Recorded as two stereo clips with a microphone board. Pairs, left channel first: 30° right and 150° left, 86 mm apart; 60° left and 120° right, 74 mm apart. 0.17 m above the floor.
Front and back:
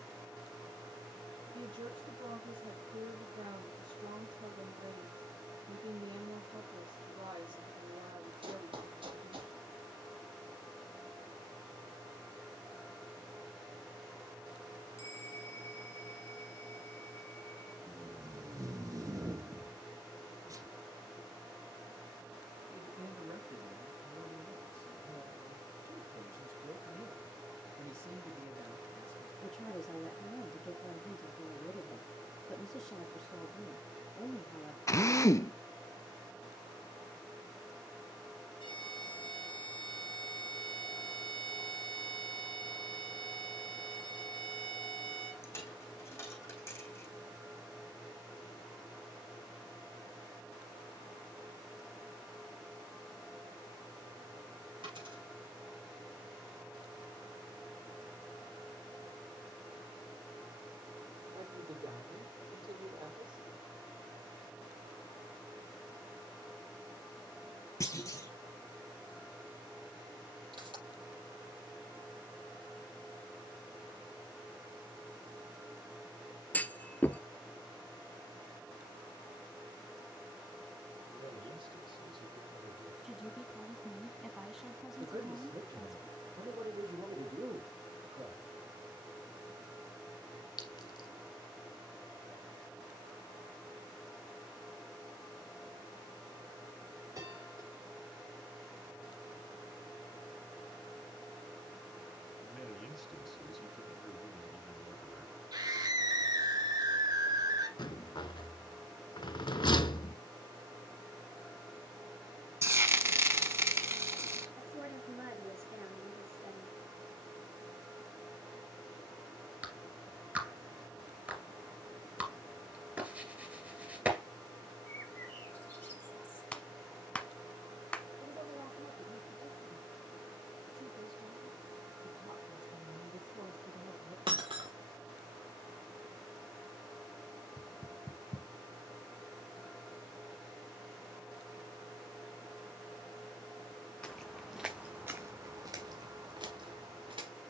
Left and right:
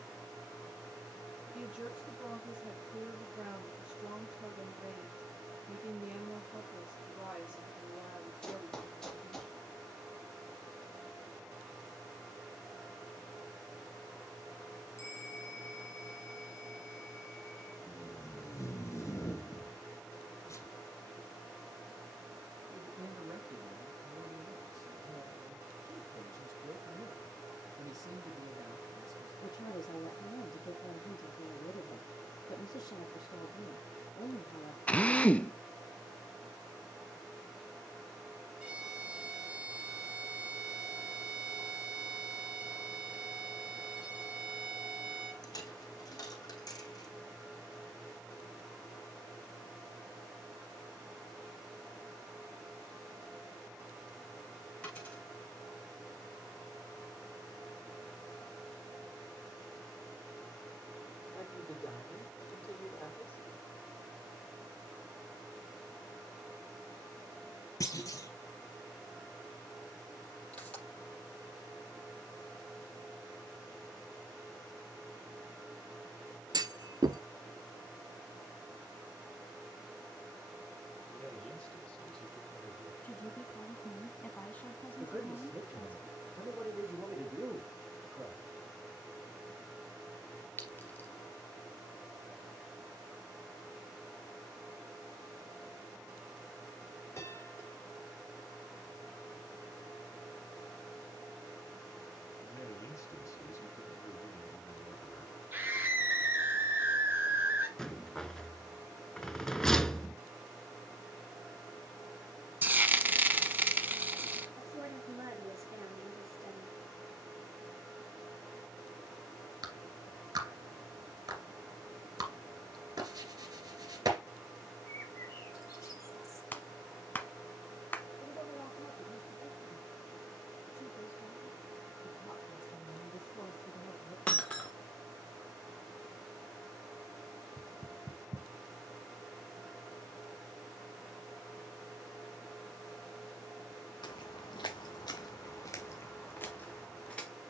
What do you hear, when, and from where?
1.5 s a woman speaking: 165° left, 4 m
8.4 s running footsteps: 140° left, 3 m; by 9.5 s 145° left, 3.5 m
15.0 s a bell: 20° left, 1.6 m
17.9 s tape being pulled: 105° left, 0.9 m
22.7 s a man speaking: 160° right, 2.5 m
29.4 s a woman speaking: 55° left, 3.5 m
34.9 s a drill: 5° right, 0.5 m
38.6 s a violin: 50° right, 1.9 m
45.4 s a dropped coin: 30° left, 2.5 m
54.8 s a dropped coin: 130° left, 5.5 m
61.3 s a woman speaking: 130° left, 6 m
67.8 s a clunk: 20° left, 1.5 m
70.5 s a pop: 135° left, 5.5 m
76.5 s a clunk: 100° right, 0.6 m
81.1 s a man speaking: 140° left, 5 m
83.0 s a woman speaking: 70° left, 1.1 m
85.0 s a man speaking: 175° left, 4 m
90.6 s a clink: straight ahead, 2 m
97.1 s a bell: 110° left, 4.5 m
102.4 s a man speaking: 60° left, 2 m
105.5 s a scream: straight behind, 2.5 m
107.8 s a rattle: 20° right, 0.5 m
112.6 s frying: 170° right, 0.8 m
114.6 s a woman speaking: 160° right, 3 m
119.6 s a clap: 140° right, 2.5 m
124.9 s a bird: 30° left, 2 m
126.5 s a clap: 30° left, 1.0 m
128.2 s a woman speaking: 125° left, 4.5 m
134.3 s breaking glass: 135° left, 2.5 m
137.6 s knocking: 85° right, 0.7 m
144.0 s footsteps: 50° left, 1.4 m; by 147.3 s 135° left, 2.5 m